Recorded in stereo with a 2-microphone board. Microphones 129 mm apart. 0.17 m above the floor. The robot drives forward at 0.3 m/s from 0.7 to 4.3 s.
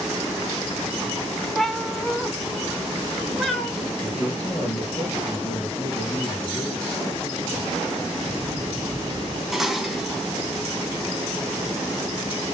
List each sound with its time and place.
1.6 s a cat meowing: centre (ahead or behind), 0.5 m
4.0 s a man speaking: 45° left (ahead or behind), 3.5 m; by 7.7 s 40° left (ahead or behind), 3.5 m
8.2 s a hiss: 30° right (ahead or behind), 1.8 m
9.5 s dishes clattering: centre (ahead or behind), 0.7 m